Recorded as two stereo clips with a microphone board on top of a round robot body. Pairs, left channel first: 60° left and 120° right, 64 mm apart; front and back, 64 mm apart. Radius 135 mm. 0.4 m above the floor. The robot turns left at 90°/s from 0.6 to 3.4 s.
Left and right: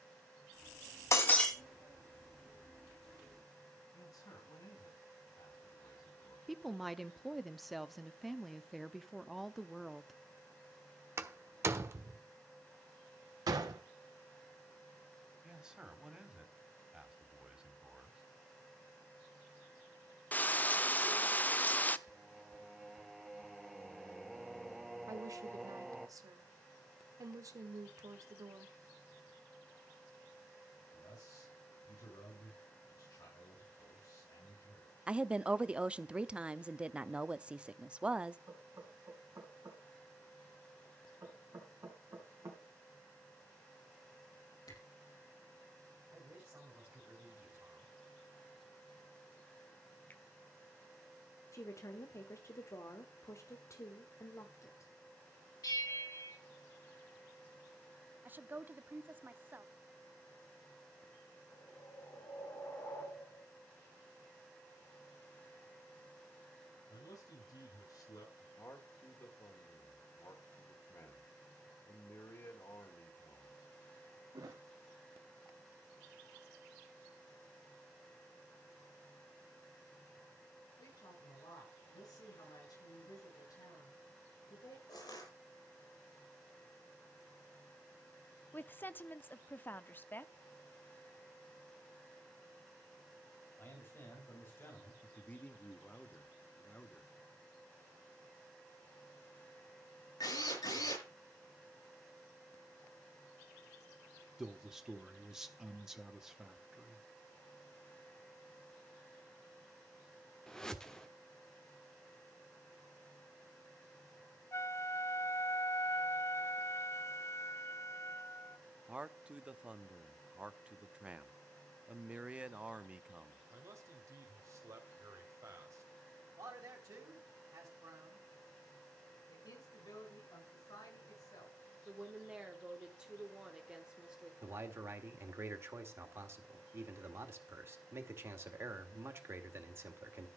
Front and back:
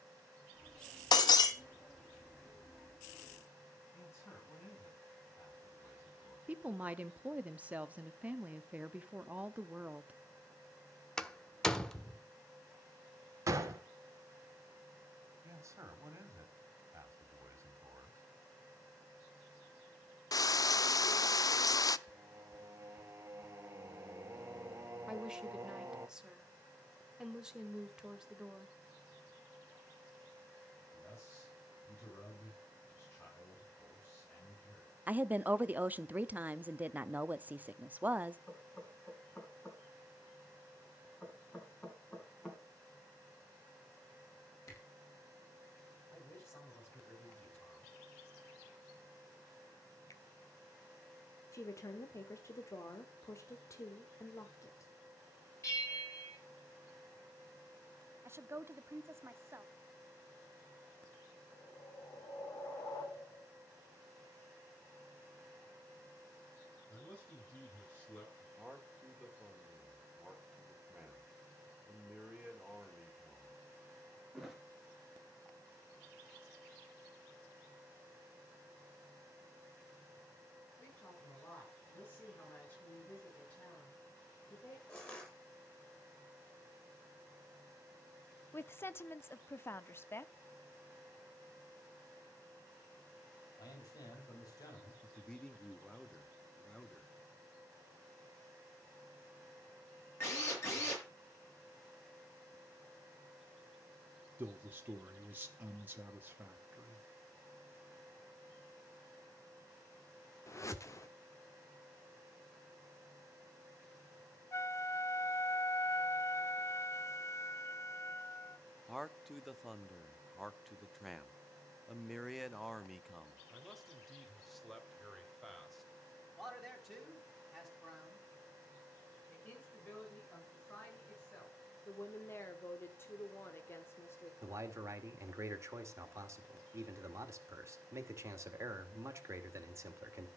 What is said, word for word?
People might employ themselves in a family affair before all the world. Yes, sir. What is it? Asked the boys in chorus. I wish you good night, sir. And Lucian moved towards the door. Yes, interrupt this child both sanitary. I had been over the ocean three times and did not know what seasickness was. I wish some of us could relieve you, Tom. She returned the papers to the drawer, pushed it to, and locked it. I shall go to the princess myself. I must indeed have slept hark to the thunder, hark to the crash, a myriad army comes. You're talking a lot. We'll see how much when you visit the town. Did they... With sentiments of profound respect. I understand from this gentleman. The beating grew louder, louder. Still the story was unsatisfactory. Hark to the thunder, hark to the tramp, a myriad army comes. I must indeed have slept very fast. Water there too? Asked Brown. The instability of society itself. The women there voted two to one against Mister The wide variety and greater choice now possible, even to the modest purse, make the chance of error much greater than in simpler conditions.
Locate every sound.
1.1 s breaking glass: 15° left, 1.1 m; by 1.5 s 25° right, 1.1 m
3.9 s a man speaking: 50° left, 5 m
6.5 s a woman speaking: 150° left, 0.8 m
11.2 s a door slam: 80° right, 1.2 m
13.5 s a gunshot: 140° right, 1.4 m
15.4 s a man speaking: 165° left, 2 m
20.3 s frying: straight ahead, 0.7 m
22.1 s singing: 155° left, 1.4 m
25.1 s a woman speaking: 100° right, 1.9 m
30.9 s a man speaking: 55° left, 5 m
35.1 s a woman speaking: 170° right, 0.8 m
38.5 s knocking: 80° right, 3.5 m
44.7 s a camera shutter: 40° left, 6.5 m
46.1 s a man speaking: 60° right, 3.5 m
50.1 s a finger snap: 10° left, 1.4 m
51.5 s a woman speaking: 30° left, 1.5 m
55.6 s a bell: 45° left, 6.5 m
58.2 s a woman speaking: 165° right, 1.0 m
61.5 s a whoosh: 20° left, 3.5 m
66.9 s a man speaking: 60° left, 8.5 m
68.6 s a man speaking: 85° left, 1.8 m
74.3 s a thud: 95° right, 2.5 m
80.8 s a woman speaking: 60° left, 7 m
84.9 s crushing: 65° left, 4.5 m
88.5 s a woman speaking: 20° left, 0.9 m
93.6 s a man speaking: 10° left, 4 m
95.0 s a man speaking: 60° left, 1.3 m
100.2 s a drill: 50° left, 6.5 m
104.4 s a man speaking: 170° left, 1.3 m
110.5 s a whoosh: 20° right, 1.6 m
114.5 s a flute: 30° left, 0.6 m
118.9 s a man speaking: 95° right, 0.8 m
123.5 s a man speaking: 90° right, 2.5 m
126.4 s a man speaking: 85° right, 4 m
129.3 s a man speaking: 60° left, 7 m
131.8 s a woman speaking: 45° right, 1.8 m
134.4 s a man speaking: 155° right, 2 m